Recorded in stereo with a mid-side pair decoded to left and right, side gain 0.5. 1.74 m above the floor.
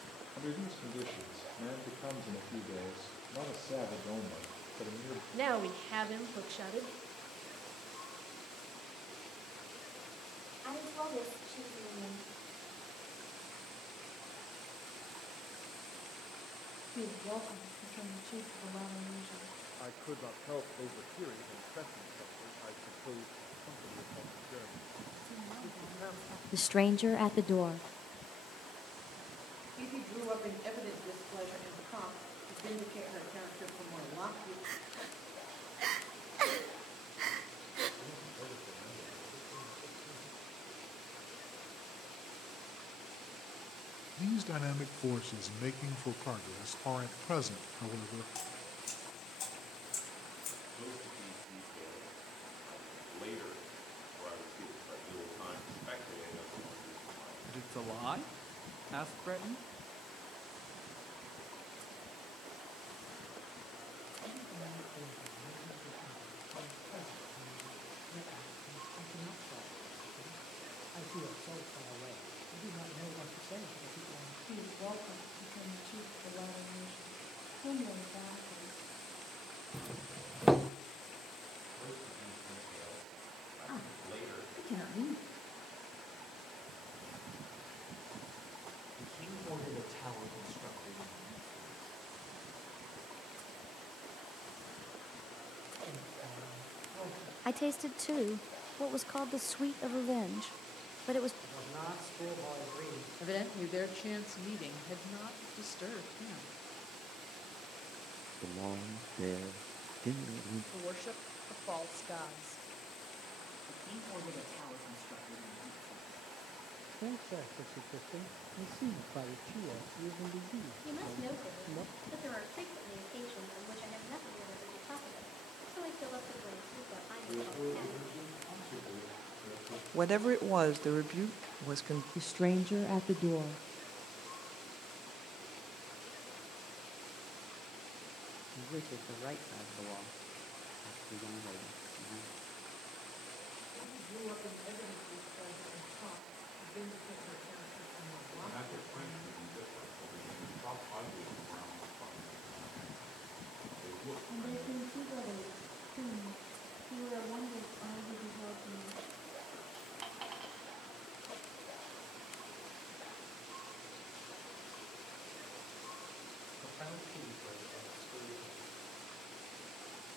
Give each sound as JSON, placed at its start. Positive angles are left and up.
{"t": 0.4, "sound": "a man speaking", "azimuth_deg": 25, "distance_m": 2.5}
{"t": 5.3, "sound": "a woman speaking", "azimuth_deg": -60, "distance_m": 1.7}
{"t": 10.6, "sound": "a woman speaking", "azimuth_deg": 5, "distance_m": 6.0}
{"t": 16.9, "sound": "a woman speaking", "azimuth_deg": 35, "distance_m": 3.5}
{"t": 19.8, "sound": "a man speaking", "azimuth_deg": 40, "distance_m": 1.0}
{"t": 25.1, "sound": "a woman speaking", "azimuth_deg": -60, "distance_m": 1.7}
{"t": 26.5, "sound": "a woman speaking", "azimuth_deg": 45, "distance_m": 0.6}
{"t": 29.8, "sound": "a woman speaking", "azimuth_deg": -20, "distance_m": 4.0}
{"t": 34.6, "sound": "crying", "azimuth_deg": -65, "distance_m": 1.1}
{"t": 38.0, "sound": "a man speaking", "azimuth_deg": -20, "distance_m": 5.5}
{"t": 44.2, "sound": "a man speaking", "azimuth_deg": 45, "distance_m": 0.9}
{"t": 48.4, "sound": "dripping", "azimuth_deg": 55, "distance_m": 7.0}
{"t": 50.8, "sound": "a man speaking", "azimuth_deg": 20, "distance_m": 4.5}
{"t": 57.5, "sound": "a man speaking", "azimuth_deg": -30, "distance_m": 1.2}
{"t": 64.2, "sound": "a man speaking", "azimuth_deg": 35, "distance_m": 8.5}
{"t": 69.0, "sound": "a man speaking", "azimuth_deg": -5, "distance_m": 2.5}
{"t": 74.5, "sound": "a woman speaking", "azimuth_deg": 50, "distance_m": 4.0}
{"t": 79.7, "sound": "a doorbell", "azimuth_deg": 0, "distance_m": 0.6}
{"t": 81.8, "sound": "a man speaking", "azimuth_deg": -20, "distance_m": 8.0}
{"t": 83.7, "sound": "a woman speaking", "azimuth_deg": 45, "distance_m": 2.5}
{"t": 89.0, "sound": "a man speaking", "azimuth_deg": 5, "distance_m": 6.5}
{"t": 95.8, "sound": "a woman speaking", "azimuth_deg": -30, "distance_m": 6.5}
{"t": 97.5, "sound": "a woman speaking", "azimuth_deg": 10, "distance_m": 0.5}
{"t": 101.4, "sound": "a man speaking", "azimuth_deg": -25, "distance_m": 4.5}
{"t": 103.2, "sound": "a woman speaking", "azimuth_deg": 40, "distance_m": 2.0}
{"t": 108.4, "sound": "a man speaking", "azimuth_deg": -35, "distance_m": 0.6}
{"t": 110.7, "sound": "a woman speaking", "azimuth_deg": 10, "distance_m": 1.5}
{"t": 113.7, "sound": "a man speaking", "azimuth_deg": 25, "distance_m": 3.5}
{"t": 117.0, "sound": "a man speaking", "azimuth_deg": -65, "distance_m": 0.6}
{"t": 120.8, "sound": "a woman speaking", "azimuth_deg": 10, "distance_m": 4.5}
{"t": 127.2, "sound": "a man speaking", "azimuth_deg": 25, "distance_m": 6.0}
{"t": 129.9, "sound": "a woman speaking", "azimuth_deg": -50, "distance_m": 0.6}
{"t": 132.2, "sound": "a woman speaking", "azimuth_deg": 5, "distance_m": 0.7}
{"t": 138.6, "sound": "a man speaking", "azimuth_deg": 20, "distance_m": 1.5}
{"t": 143.7, "sound": "a woman speaking", "azimuth_deg": 15, "distance_m": 7.5}
{"t": 148.3, "sound": "a man speaking", "azimuth_deg": 5, "distance_m": 7.0}
{"t": 154.3, "sound": "a woman speaking", "azimuth_deg": -15, "distance_m": 3.0}
{"t": 159.7, "sound": "a dropped coin", "azimuth_deg": -35, "distance_m": 5.5}
{"t": 166.6, "sound": "a man speaking", "azimuth_deg": 5, "distance_m": 7.5}